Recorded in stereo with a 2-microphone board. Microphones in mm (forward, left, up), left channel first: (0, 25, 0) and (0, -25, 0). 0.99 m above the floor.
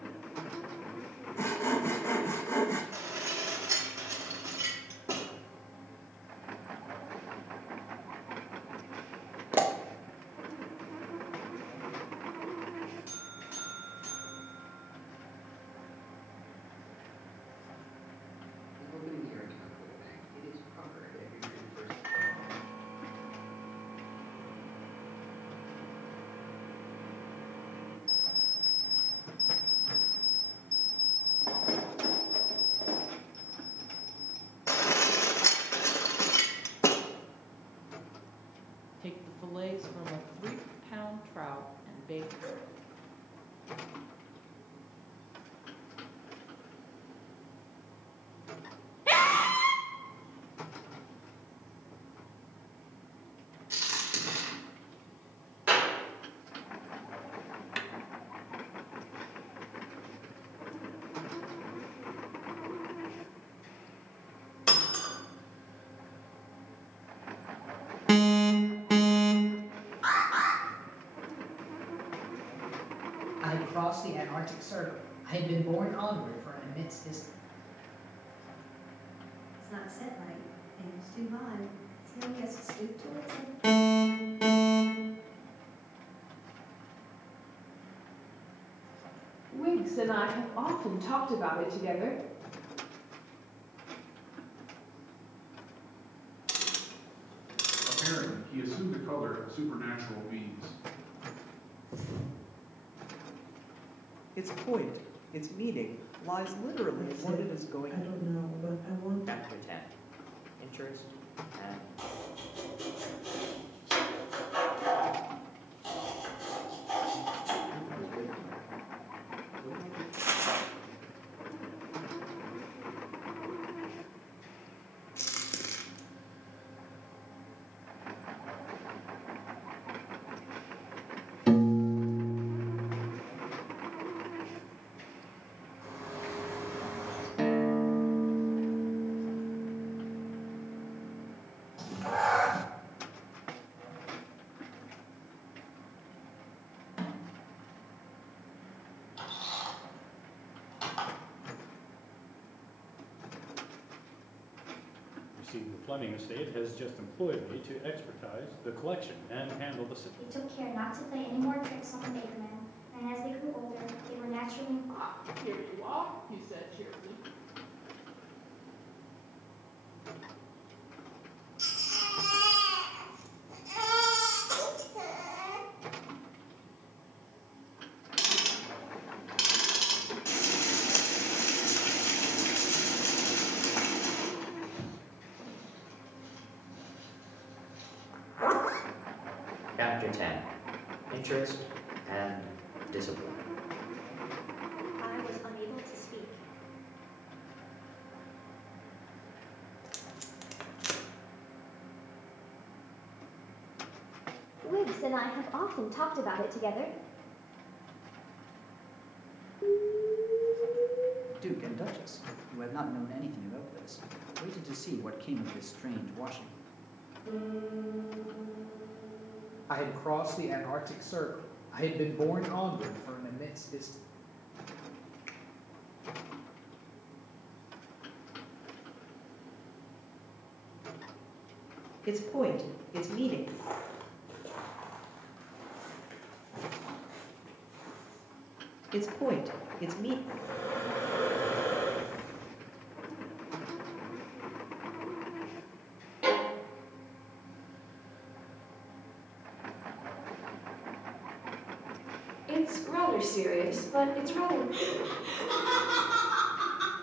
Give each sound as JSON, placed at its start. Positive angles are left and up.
{"t": 1.4, "sound": "sawing", "side_deg": 55, "distance_m": 0.7}
{"t": 2.9, "sound": "dishes clattering", "side_deg": -70, "distance_m": 1.5}
{"t": 9.5, "sound": "a pop", "side_deg": -45, "distance_m": 0.8}
{"t": 13.1, "sound": "a buzzer", "side_deg": -35, "distance_m": 3.0}
{"t": 18.8, "sound": "a man speaking", "side_deg": -35, "distance_m": 3.0}
{"t": 22.0, "sound": "a microwave", "side_deg": -40, "distance_m": 1.3}
{"t": 28.1, "sound": "an alarm clock", "side_deg": -80, "distance_m": 1.2}
{"t": 34.7, "sound": "dishes clattering", "side_deg": 65, "distance_m": 0.6}
{"t": 39.0, "sound": "a woman speaking", "side_deg": -15, "distance_m": 0.6}
{"t": 42.4, "sound": "dripping", "side_deg": -20, "distance_m": 3.0}
{"t": 49.1, "sound": "a scream", "side_deg": 35, "distance_m": 1.2}
{"t": 53.7, "sound": "a crack", "side_deg": -55, "distance_m": 1.7}
{"t": 55.7, "sound": "a clap", "side_deg": -35, "distance_m": 3.0}
{"t": 57.8, "sound": "a snare drum", "side_deg": -5, "distance_m": 0.6}
{"t": 64.7, "sound": "breaking glass", "side_deg": 15, "distance_m": 2.0}
{"t": 68.1, "sound": "an alarm", "side_deg": 0, "distance_m": 1.1}
{"t": 70.0, "sound": "an alarm", "side_deg": -20, "distance_m": 3.0}
{"t": 73.4, "sound": "a man speaking", "side_deg": -15, "distance_m": 1.8}
{"t": 79.6, "sound": "a woman speaking", "side_deg": 5, "distance_m": 3.0}
{"t": 83.6, "sound": "an alarm", "side_deg": 10, "distance_m": 1.9}
{"t": 89.5, "sound": "a woman speaking", "side_deg": -10, "distance_m": 1.4}
{"t": 96.5, "sound": "ticking", "side_deg": 20, "distance_m": 0.9}
{"t": 97.8, "sound": "a man speaking", "side_deg": -35, "distance_m": 2.5}
{"t": 101.9, "sound": "a thud", "side_deg": -65, "distance_m": 1.1}
{"t": 104.4, "sound": "a man speaking", "side_deg": 55, "distance_m": 0.7}
{"t": 107.0, "sound": "a woman speaking", "side_deg": -30, "distance_m": 3.0}
{"t": 109.3, "sound": "a man speaking", "side_deg": 50, "distance_m": 0.9}
{"t": 112.0, "sound": "chopping", "side_deg": -5, "distance_m": 2.5}
{"t": 117.7, "sound": "a man speaking", "side_deg": -40, "distance_m": 2.0}
{"t": 120.1, "sound": "crumpling", "side_deg": -55, "distance_m": 0.5}
{"t": 125.2, "sound": "a crack", "side_deg": 55, "distance_m": 0.8}
{"t": 131.5, "sound": "a piano", "side_deg": 10, "distance_m": 0.8}
{"t": 135.8, "sound": "a bird", "side_deg": -55, "distance_m": 2.5}
{"t": 137.4, "sound": "a guitar", "side_deg": 0, "distance_m": 0.6}
{"t": 141.8, "sound": "a cat meowing", "side_deg": 0, "distance_m": 0.5}
{"t": 147.0, "sound": "a snare drum", "side_deg": -15, "distance_m": 1.6}
{"t": 149.2, "sound": "a squeak", "side_deg": 10, "distance_m": 2.5}
{"t": 155.4, "sound": "a man speaking", "side_deg": 25, "distance_m": 0.6}
{"t": 160.2, "sound": "a woman speaking", "side_deg": 0, "distance_m": 3.0}
{"t": 164.9, "sound": "a woman speaking", "side_deg": -40, "distance_m": 1.0}
{"t": 171.6, "sound": "a baby crying", "side_deg": -75, "distance_m": 1.3}
{"t": 178.2, "sound": "ticking", "side_deg": -10, "distance_m": 1.4}
{"t": 180.2, "sound": "frying", "side_deg": 55, "distance_m": 1.5}
{"t": 184.4, "sound": "a drawer", "side_deg": -25, "distance_m": 3.5}
{"t": 188.1, "sound": "a zipper", "side_deg": 50, "distance_m": 0.6}
{"t": 189.8, "sound": "a man speaking", "side_deg": -80, "distance_m": 1.7}
{"t": 195.0, "sound": "a woman speaking", "side_deg": 50, "distance_m": 1.1}
{"t": 199.8, "sound": "tape being pulled", "side_deg": -5, "distance_m": 0.9}
{"t": 204.6, "sound": "a woman speaking", "side_deg": 55, "distance_m": 0.6}
{"t": 209.6, "sound": "an explosion", "side_deg": 80, "distance_m": 1.0}
{"t": 211.3, "sound": "a man speaking", "side_deg": 5, "distance_m": 1.0}
{"t": 217.2, "sound": "a piano", "side_deg": -30, "distance_m": 3.5}
{"t": 219.7, "sound": "a man speaking", "side_deg": 65, "distance_m": 0.6}
{"t": 225.3, "sound": "a finger snap", "side_deg": 55, "distance_m": 0.6}
{"t": 232.1, "sound": "a man speaking", "side_deg": -15, "distance_m": 1.5}
{"t": 233.5, "sound": "footsteps", "side_deg": 45, "distance_m": 1.3}
{"t": 238.9, "sound": "a man speaking", "side_deg": 5, "distance_m": 0.6}
{"t": 240.3, "sound": "breathing", "side_deg": 55, "distance_m": 1.3}
{"t": 246.2, "sound": "a violin", "side_deg": -30, "distance_m": 1.6}
{"t": 252.5, "sound": "a woman speaking", "side_deg": 10, "distance_m": 1.9}
{"t": 254.7, "sound": "laughter", "side_deg": 5, "distance_m": 3.5}